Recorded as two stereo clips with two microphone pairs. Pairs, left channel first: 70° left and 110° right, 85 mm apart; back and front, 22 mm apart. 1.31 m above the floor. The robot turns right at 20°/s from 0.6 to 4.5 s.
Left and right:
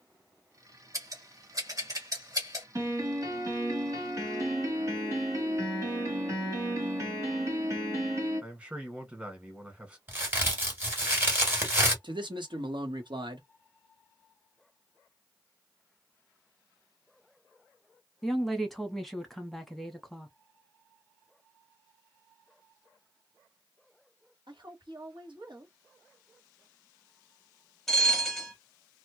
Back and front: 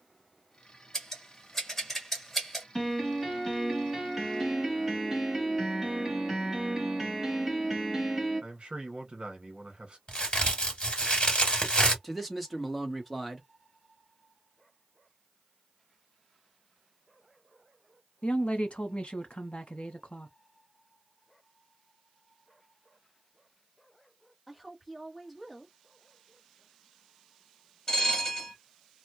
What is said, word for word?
I'm sure you won't deny me when I have... To this Mister Malone replied, "The young lady told me she would come back at eight o'clock. I hope he always will."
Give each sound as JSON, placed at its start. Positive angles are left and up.
{"t": 0.9, "sound": "scissors", "azimuth_deg": -135, "distance_m": 1.3}
{"t": 2.8, "sound": "a piano", "azimuth_deg": -120, "distance_m": 1.5}
{"t": 8.4, "sound": "a man speaking", "azimuth_deg": -40, "distance_m": 1.2}
{"t": 10.1, "sound": "a crack", "azimuth_deg": -170, "distance_m": 1.3}
{"t": 12.0, "sound": "a man speaking", "azimuth_deg": -95, "distance_m": 0.9}
{"t": 18.2, "sound": "a woman speaking", "azimuth_deg": 155, "distance_m": 0.8}
{"t": 24.5, "sound": "a woman speaking", "azimuth_deg": -95, "distance_m": 1.3}
{"t": 27.9, "sound": "a bell", "azimuth_deg": 150, "distance_m": 0.8}